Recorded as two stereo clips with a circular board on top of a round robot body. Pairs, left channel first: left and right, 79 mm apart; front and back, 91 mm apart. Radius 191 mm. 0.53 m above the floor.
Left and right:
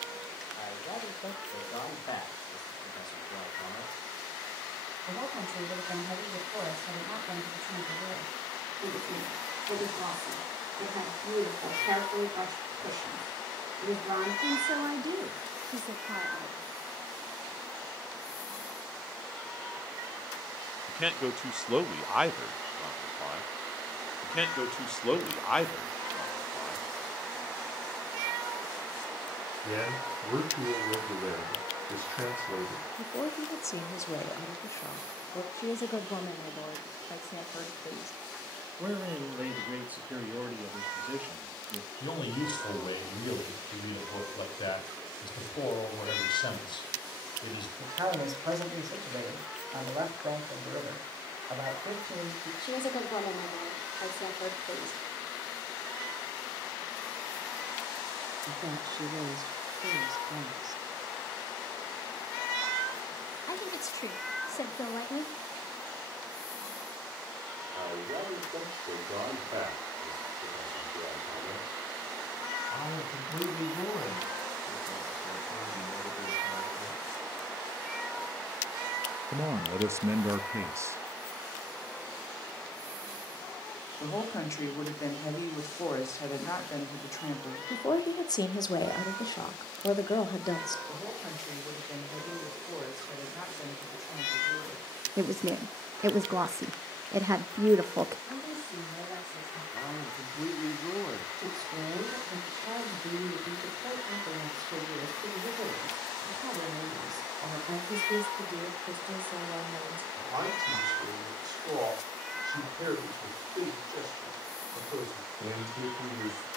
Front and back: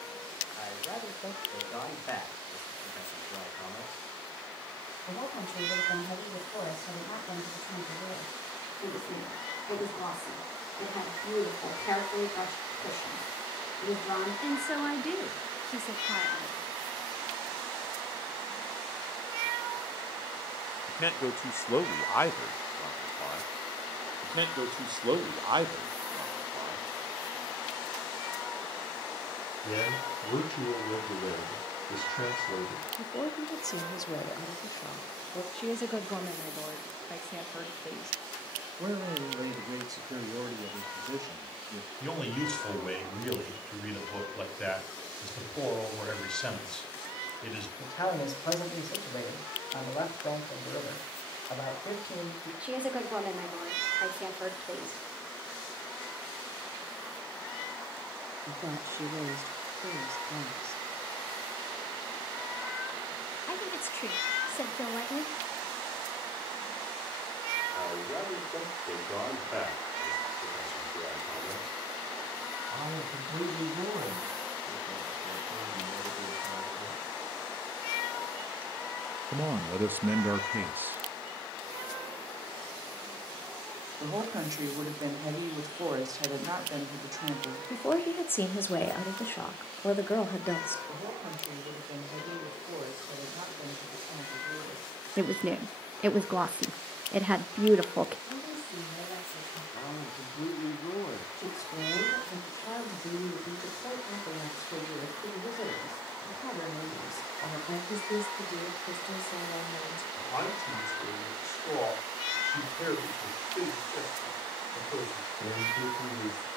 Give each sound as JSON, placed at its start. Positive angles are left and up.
{"t": 0.6, "sound": "a man speaking", "azimuth_deg": 65, "distance_m": 2.5}
{"t": 5.1, "sound": "a woman speaking", "azimuth_deg": -30, "distance_m": 5.5}
{"t": 8.8, "sound": "a woman speaking", "azimuth_deg": -50, "distance_m": 5.5}
{"t": 14.4, "sound": "a woman speaking", "azimuth_deg": -85, "distance_m": 2.0}
{"t": 20.9, "sound": "a man speaking", "azimuth_deg": -20, "distance_m": 0.7}
{"t": 24.2, "sound": "a man speaking", "azimuth_deg": 170, "distance_m": 1.3}
{"t": 29.6, "sound": "a man speaking", "azimuth_deg": -25, "distance_m": 7.0}
{"t": 33.0, "sound": "a woman speaking", "azimuth_deg": 45, "distance_m": 1.5}
{"t": 35.5, "sound": "a woman speaking", "azimuth_deg": 80, "distance_m": 1.5}
{"t": 38.8, "sound": "a man speaking", "azimuth_deg": -150, "distance_m": 1.7}
{"t": 42.0, "sound": "a man speaking", "azimuth_deg": 80, "distance_m": 3.0}
{"t": 47.8, "sound": "a man speaking", "azimuth_deg": -50, "distance_m": 4.0}
{"t": 52.6, "sound": "a woman speaking", "azimuth_deg": 105, "distance_m": 3.0}
{"t": 58.5, "sound": "a woman speaking", "azimuth_deg": -120, "distance_m": 1.4}
{"t": 63.5, "sound": "a woman speaking", "azimuth_deg": 60, "distance_m": 1.7}
{"t": 67.8, "sound": "a man speaking", "azimuth_deg": -90, "distance_m": 3.5}
{"t": 72.7, "sound": "a man speaking", "azimuth_deg": 150, "distance_m": 5.5}
{"t": 79.3, "sound": "a man speaking", "azimuth_deg": -120, "distance_m": 0.7}
{"t": 84.0, "sound": "a woman speaking", "azimuth_deg": 135, "distance_m": 2.5}
{"t": 87.7, "sound": "a woman speaking", "azimuth_deg": 65, "distance_m": 1.9}
{"t": 90.9, "sound": "a woman speaking", "azimuth_deg": -175, "distance_m": 3.5}
{"t": 95.2, "sound": "a woman speaking", "azimuth_deg": -110, "distance_m": 0.7}
{"t": 98.3, "sound": "a woman speaking", "azimuth_deg": -5, "distance_m": 4.5}
{"t": 99.7, "sound": "a man speaking", "azimuth_deg": 15, "distance_m": 1.7}
{"t": 101.4, "sound": "a woman speaking", "azimuth_deg": -55, "distance_m": 3.5}
{"t": 107.9, "sound": "a woman speaking", "azimuth_deg": -20, "distance_m": 2.5}
{"t": 110.2, "sound": "a man speaking", "azimuth_deg": -55, "distance_m": 5.0}
{"t": 115.4, "sound": "a man speaking", "azimuth_deg": -35, "distance_m": 4.5}